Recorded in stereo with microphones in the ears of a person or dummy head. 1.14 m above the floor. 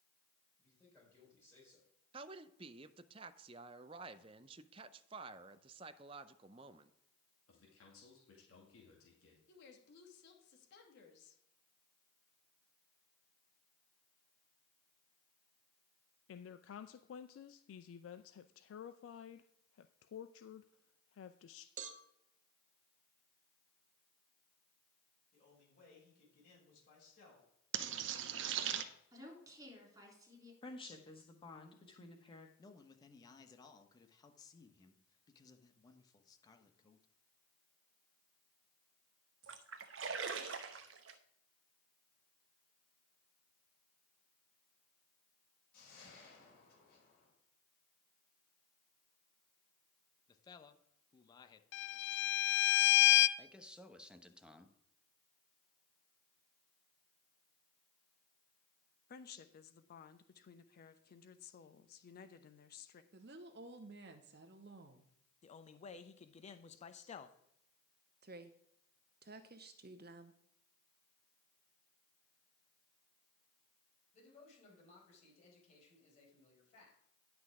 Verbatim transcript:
You think I'm guilty, say so. How would it be if the taxi I arrive in should catch fire at the psychological moment? Of the counsels which Don Quixote give. He wears blue silk suspenders. In their consequences, these events have terrified, have tortured, have destroyed. The only way he could get in was by stealth. I don't care if I see the... Friendship is the bond between a pair of... No one with any eyes at all could have helped seeing him because of that wonderful scarlet coat. The fella whom I had... I guess so, assented Tom. Friendship is the bond between a pair of kindred souls, united in their strict... The little old man sat alone. The only way he could get in was by stealth. Three. Turkish stewed lamb. The devotion of democracy to education is a familiar fact.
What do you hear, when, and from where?
0.6 s a man speaking: 15° left (ahead or behind), 4 m
2.1 s a woman speaking: 25° right (ahead or behind), 0.6 m
7.5 s a man speaking: 80° left, 2.5 m
9.5 s a woman speaking: 70° left (ahead or behind), 2.5 m
16.3 s a woman speaking: 85° left, 0.5 m
21.8 s a cowbell: 40° right (ahead or behind), 1.1 m
25.3 s a man speaking: 50° left (ahead or behind), 5.5 m
27.7 s frying: 65° right (ahead or behind), 0.8 m
29.1 s a woman speaking: 15° right (ahead or behind), 3.5 m
30.6 s a woman speaking: 20° left (ahead or behind), 1.5 m
32.6 s a man speaking: 25° left (ahead or behind), 1.2 m
39.4 s a splash: 80° right, 0.8 m
45.7 s a whoosh: 65° left (ahead or behind), 4.5 m
50.3 s a man speaking: 25° left (ahead or behind), 0.9 m
51.7 s a violin: 70° left (ahead or behind), 0.6 m
53.4 s a man speaking: centre (ahead or behind), 0.9 m
59.1 s a woman speaking: 45° left (ahead or behind), 0.8 m
63.1 s a woman speaking: 55° right (ahead or behind), 0.8 m
65.4 s a man speaking: 30° left (ahead or behind), 0.7 m
68.2 s a woman speaking: 50° right (ahead or behind), 0.8 m
74.1 s a man speaking: 45° left (ahead or behind), 5 m